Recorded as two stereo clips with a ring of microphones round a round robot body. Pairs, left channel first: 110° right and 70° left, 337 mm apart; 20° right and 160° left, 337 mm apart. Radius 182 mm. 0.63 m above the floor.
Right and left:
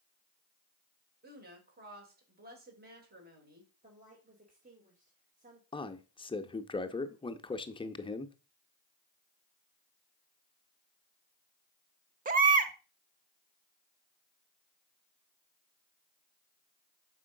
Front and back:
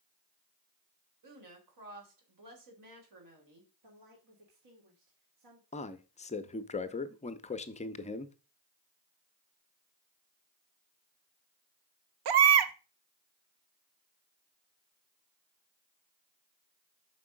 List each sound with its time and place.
1.2 s a woman speaking: 130° left, 3 m
3.8 s a woman speaking: 135° left, 2 m
5.7 s a man speaking: 60° right, 0.7 m
12.2 s a baby crying: 135° left, 0.6 m